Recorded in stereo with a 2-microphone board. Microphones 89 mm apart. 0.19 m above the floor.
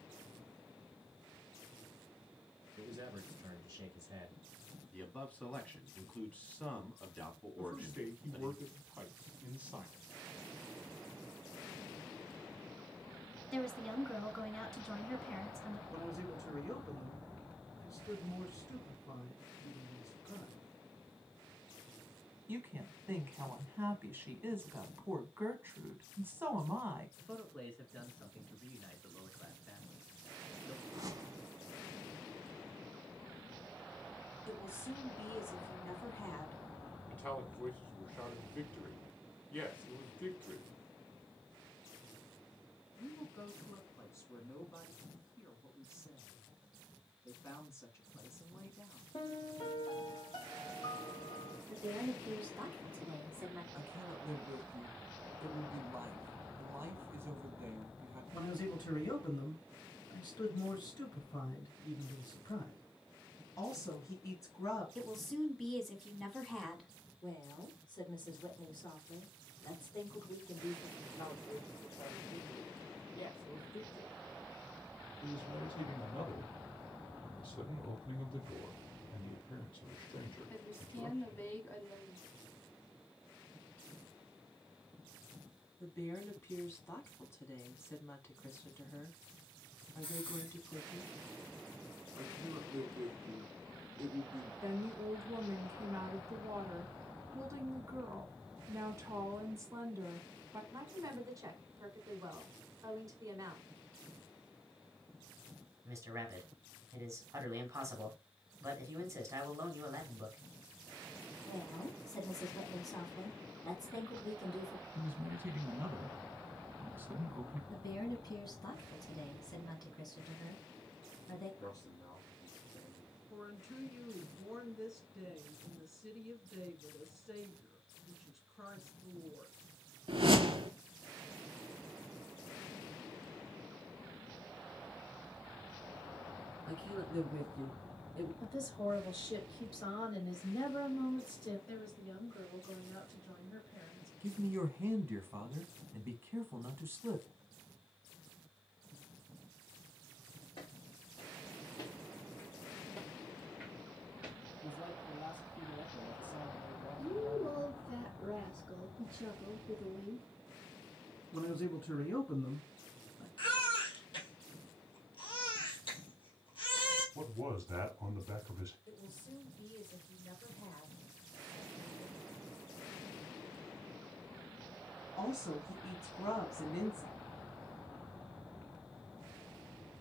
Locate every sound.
2.8 s a man speaking: 35° right (ahead or behind), 1.3 m
4.9 s a man speaking: 15° left (ahead or behind), 1.1 m
7.6 s a man speaking: 15° right (ahead or behind), 1.1 m
13.5 s a woman speaking: 10° left (ahead or behind), 1.3 m
15.9 s a man speaking: 40° left (ahead or behind), 2.5 m
22.5 s a woman speaking: 25° right (ahead or behind), 1.1 m
27.2 s a man speaking: 15° left (ahead or behind), 1.7 m
30.8 s a whoosh: 40° right (ahead or behind), 0.6 m
34.5 s a woman speaking: 30° left (ahead or behind), 1.2 m
37.1 s a man speaking: 20° left (ahead or behind), 1.7 m
43.0 s a woman speaking: 30° left (ahead or behind), 1.9 m
49.1 s a piano: 85° left, 1.5 m
51.7 s a woman speaking: 20° right (ahead or behind), 1.7 m
53.7 s a man speaking: 25° right (ahead or behind), 1.1 m
58.3 s a man speaking: 55° left (ahead or behind), 3 m
63.6 s a woman speaking: 40° left (ahead or behind), 2.5 m
65.0 s a woman speaking: 5° left (ahead or behind), 1.2 m
67.2 s a woman speaking: 60° left (ahead or behind), 2.5 m
71.0 s a man speaking: 60° left (ahead or behind), 2 m
75.2 s a man speaking: 65° left (ahead or behind), 3 m
80.5 s a woman speaking: 25° left (ahead or behind), 1.3 m
85.8 s a woman speaking: 30° left (ahead or behind), 1.5 m
90.0 s a hiss: 80° left, 2 m
92.2 s a man speaking: 30° right (ahead or behind), 1.2 m
94.6 s a woman speaking: 35° right (ahead or behind), 1.5 m
100.7 s a woman speaking: 40° right (ahead or behind), 1.5 m
105.8 s a man speaking: 35° right (ahead or behind), 1.6 m
111.5 s a woman speaking: 45° left (ahead or behind), 1.7 m
115.0 s a man speaking: 25° right (ahead or behind), 1.1 m
117.7 s a woman speaking: 50° left (ahead or behind), 3 m
121.6 s a man speaking: 40° left (ahead or behind), 2.5 m
123.3 s a woman speaking: 5° right (ahead or behind), 1.7 m
130.1 s a whoosh: 85° right, 0.5 m
136.7 s a man speaking: 25° left (ahead or behind), 1.9 m
138.4 s a woman speaking: 60° left (ahead or behind), 2.5 m
141.7 s a woman speaking: 30° left (ahead or behind), 1.6 m
144.2 s a man speaking: 25° right (ahead or behind), 1.2 m
150.6 s footsteps: 75° left (ahead or behind), 1.4 m; by 154.4 s 15° right (ahead or behind), 1.8 m
154.6 s a man speaking: 20° left (ahead or behind), 1.0 m
157.0 s a woman speaking: 5° left (ahead or behind), 1.8 m
161.3 s a man speaking: 25° left (ahead or behind), 1.5 m
163.4 s a baby crying: 65° left (ahead or behind), 1.6 m
167.2 s a man speaking: 35° right (ahead or behind), 1.6 m
168.9 s a woman speaking: 60° left (ahead or behind), 2.5 m
175.2 s a woman speaking: 40° left (ahead or behind), 1.4 m